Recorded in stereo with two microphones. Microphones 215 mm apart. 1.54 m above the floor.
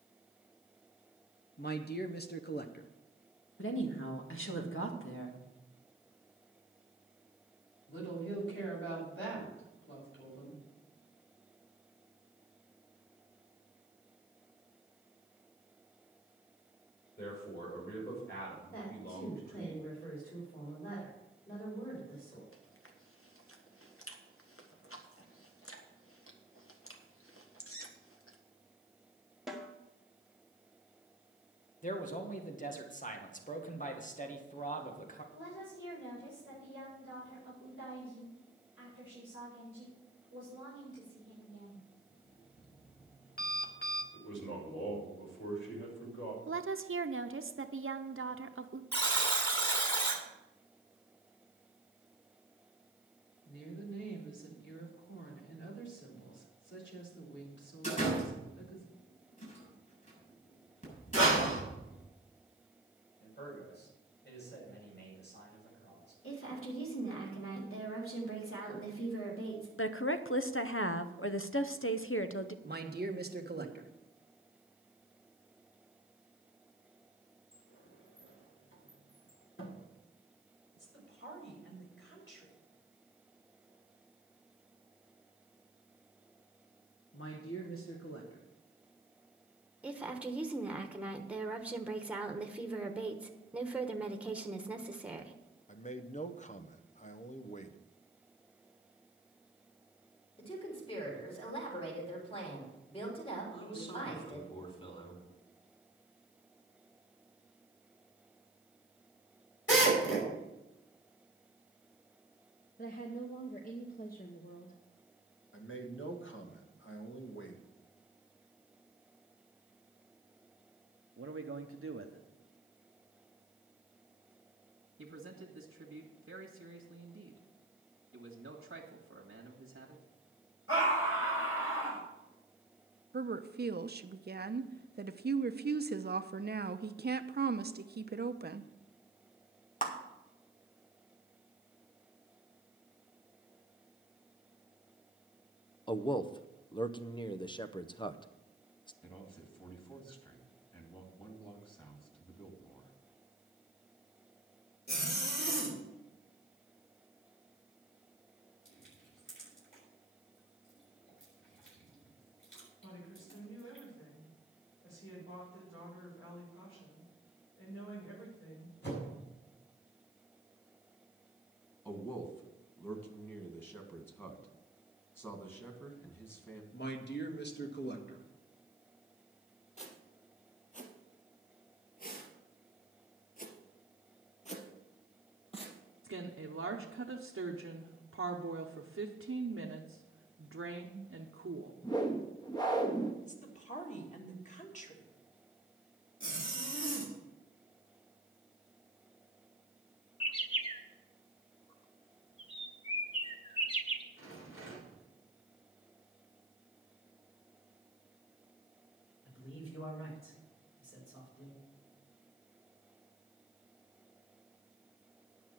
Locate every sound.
1.6 s a man speaking: 50° left (ahead or behind), 0.8 m
3.6 s a woman speaking: 70° left (ahead or behind), 1.8 m
7.9 s a woman speaking: 60° left (ahead or behind), 6.5 m
17.2 s a man speaking: 50° left (ahead or behind), 7 m
18.7 s a woman speaking: 40° left (ahead or behind), 4.5 m
22.5 s chewing: 80° left, 1.3 m
29.5 s a snare drum: centre (ahead or behind), 1.4 m
31.8 s a man speaking: 35° left (ahead or behind), 1.7 m
35.3 s a woman speaking: 75° left (ahead or behind), 6 m
42.1 s an alarm clock: 45° left (ahead or behind), 1.5 m
44.1 s a man speaking: 65° left (ahead or behind), 5 m
46.5 s a woman speaking: 70° right (ahead or behind), 0.8 m
48.9 s a buzzer: 25° left (ahead or behind), 3 m
53.5 s a woman speaking: 60° left (ahead or behind), 4 m
57.8 s a door slam: 35° left (ahead or behind), 7.5 m
61.1 s breathing: 70° left (ahead or behind), 2 m
63.2 s a man speaking: 50° left (ahead or behind), 7 m
66.2 s a woman speaking: 80° left, 3.5 m
69.8 s a woman speaking: 70° left (ahead or behind), 0.7 m
72.6 s a man speaking: 50° right (ahead or behind), 1.3 m
77.5 s a sliding door: 70° left (ahead or behind), 1.5 m
80.7 s a woman speaking: 60° left (ahead or behind), 5.5 m
87.1 s a man speaking: 80° left, 1.4 m
89.8 s a woman speaking: 5° right (ahead or behind), 1.1 m
95.7 s a man speaking: 35° left (ahead or behind), 0.8 m
100.4 s a woman speaking: 25° left (ahead or behind), 4 m
103.5 s a man speaking: 25° left (ahead or behind), 4.5 m
109.7 s a drill: 60° left (ahead or behind), 5.5 m
112.8 s a woman speaking: 40° left (ahead or behind), 0.9 m
115.5 s a man speaking: 65° left (ahead or behind), 1.7 m
121.2 s a man speaking: 75° right (ahead or behind), 0.8 m
125.0 s a man speaking: 70° right (ahead or behind), 1.7 m
130.7 s a scream: 80° left, 6.5 m
133.1 s a woman speaking: 50° right (ahead or behind), 0.6 m
139.8 s a clap: 40° left (ahead or behind), 2 m
145.9 s a man speaking: 20° left (ahead or behind), 0.6 m
149.0 s a man speaking: 25° left (ahead or behind), 2.5 m
154.9 s a zipper: 45° left (ahead or behind), 4 m
158.7 s crushing: 65° left (ahead or behind), 6.5 m
162.8 s a woman speaking: 75° left (ahead or behind), 6.5 m
168.8 s a whoosh: 55° left (ahead or behind), 7 m
171.8 s a man speaking: 10° left (ahead or behind), 1.8 m
176.7 s a man speaking: 55° left (ahead or behind), 1.7 m
179.8 s footsteps: 30° left (ahead or behind), 3 m; by 185.7 s 25° left (ahead or behind), 3 m
186.0 s a woman speaking: 85° right, 1.0 m
191.8 s a whoosh: 20° left (ahead or behind), 1.1 m
193.2 s a woman speaking: 35° left (ahead or behind), 2.0 m
196.2 s a zipper: 65° left (ahead or behind), 3 m
200.2 s a bird: 25° left (ahead or behind), 1.1 m
204.2 s a rattle: 75° left (ahead or behind), 4.5 m
209.2 s a man speaking: 75° left (ahead or behind), 6 m